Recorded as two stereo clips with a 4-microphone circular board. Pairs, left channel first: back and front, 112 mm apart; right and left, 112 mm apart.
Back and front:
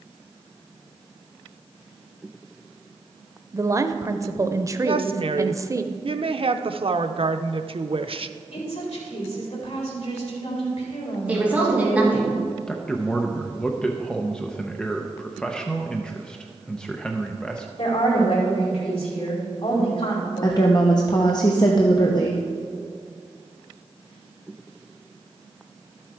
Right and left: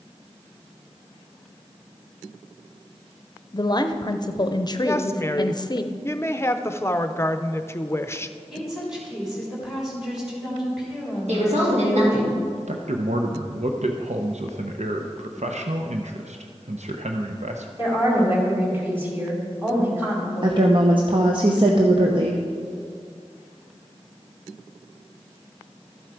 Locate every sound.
3.5 s a woman speaking: 50° right, 0.7 m
4.8 s a woman speaking: 25° right, 0.6 m
8.5 s a woman speaking: 175° left, 3.5 m
11.3 s a woman speaking: 80° left, 3 m
12.7 s a man speaking: 100° left, 0.7 m
17.8 s a woman speaking: 160° left, 4 m
20.4 s a woman speaking: 130° left, 0.9 m